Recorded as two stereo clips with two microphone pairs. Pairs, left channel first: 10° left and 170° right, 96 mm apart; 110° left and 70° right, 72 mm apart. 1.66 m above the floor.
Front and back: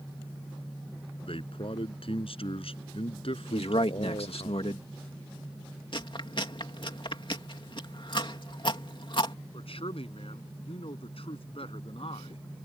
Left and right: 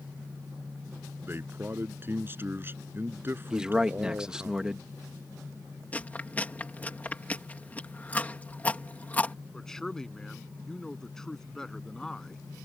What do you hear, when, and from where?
1.2 s a man speaking: 10° right; by 4.5 s 5° right
3.5 s a man speaking: 10° left
5.9 s chewing: 45° left
9.5 s a man speaking: 30° left